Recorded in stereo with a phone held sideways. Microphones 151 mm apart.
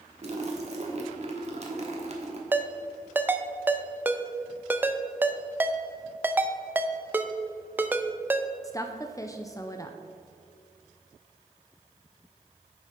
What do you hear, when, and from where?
0.2 s a splash: 45° right (ahead or behind), 1.4 m
2.5 s a ringtone: 10° right (ahead or behind), 0.5 m
8.6 s a woman speaking: 20° left (ahead or behind), 0.5 m